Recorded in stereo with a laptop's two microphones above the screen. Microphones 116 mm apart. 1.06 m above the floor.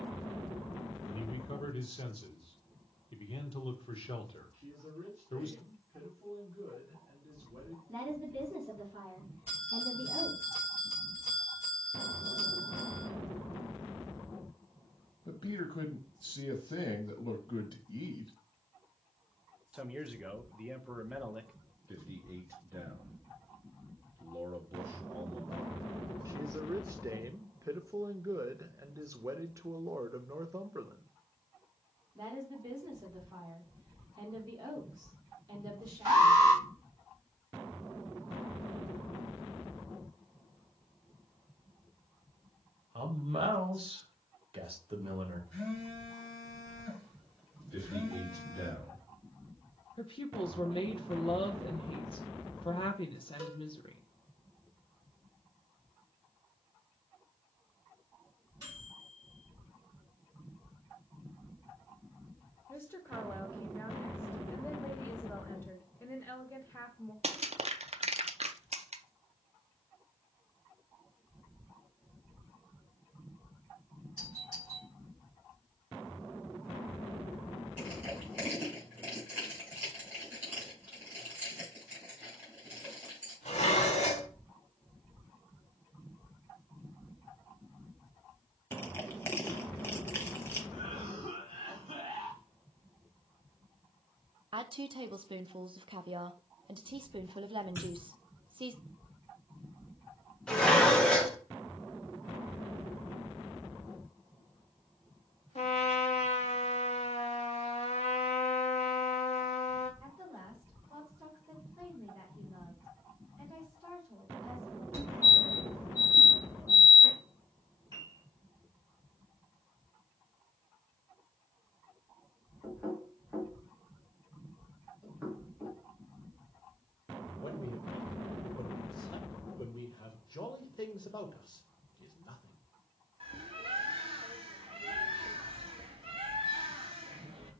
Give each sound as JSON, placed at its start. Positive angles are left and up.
{"t": 1.0, "sound": "a man speaking", "side_deg": 50, "distance_m": 1.0}
{"t": 4.5, "sound": "a man speaking", "side_deg": -25, "distance_m": 1.8}
{"t": 7.9, "sound": "a woman speaking", "side_deg": -40, "distance_m": 3.5}
{"t": 9.5, "sound": "a bell", "side_deg": -20, "distance_m": 3.5}
{"t": 15.2, "sound": "a man speaking", "side_deg": 45, "distance_m": 1.3}
{"t": 19.7, "sound": "a man speaking", "side_deg": -5, "distance_m": 0.5}
{"t": 21.9, "sound": "a man speaking", "side_deg": -25, "distance_m": 0.7}
{"t": 26.2, "sound": "a man speaking", "side_deg": -30, "distance_m": 0.7}
{"t": 32.1, "sound": "a woman speaking", "side_deg": -35, "distance_m": 1.5}
{"t": 36.0, "sound": "an alarm", "side_deg": -35, "distance_m": 2.0}
{"t": 43.0, "sound": "a man speaking", "side_deg": -55, "distance_m": 1.2}
{"t": 45.5, "sound": "a phone buzzing", "side_deg": 5, "distance_m": 2.5}
{"t": 47.7, "sound": "a man speaking", "side_deg": -45, "distance_m": 2.0}
{"t": 50.0, "sound": "a woman speaking", "side_deg": 50, "distance_m": 0.5}
{"t": 53.4, "sound": "a cowbell", "side_deg": -50, "distance_m": 1.5}
{"t": 58.6, "sound": "a microwave", "side_deg": -30, "distance_m": 3.0}
{"t": 62.7, "sound": "a woman speaking", "side_deg": 20, "distance_m": 0.9}
{"t": 67.2, "sound": "crushing", "side_deg": -70, "distance_m": 0.5}
{"t": 74.2, "sound": "a doorbell", "side_deg": -25, "distance_m": 3.0}
{"t": 77.8, "sound": "crushing", "side_deg": -15, "distance_m": 3.0}
{"t": 83.5, "sound": "dishes clattering", "side_deg": 80, "distance_m": 1.6}
{"t": 88.7, "sound": "crushing", "side_deg": 20, "distance_m": 0.9}
{"t": 90.7, "sound": "a cough", "side_deg": -55, "distance_m": 1.8}
{"t": 94.5, "sound": "a woman speaking", "side_deg": -50, "distance_m": 0.5}
{"t": 97.8, "sound": "a dropped coin", "side_deg": -20, "distance_m": 2.5}
{"t": 100.5, "sound": "dishes clattering", "side_deg": 10, "distance_m": 0.7}
{"t": 105.5, "sound": "a trumpet", "side_deg": 70, "distance_m": 0.8}
{"t": 110.0, "sound": "a woman speaking", "side_deg": -25, "distance_m": 3.0}
{"t": 114.9, "sound": "a fire alarm", "side_deg": -25, "distance_m": 3.0}
{"t": 117.9, "sound": "a piano", "side_deg": -40, "distance_m": 1.8}
{"t": 122.6, "sound": "knocking", "side_deg": -10, "distance_m": 1.6}
{"t": 127.3, "sound": "a man speaking", "side_deg": 40, "distance_m": 1.1}
{"t": 133.2, "sound": "a bird", "side_deg": -50, "distance_m": 0.6}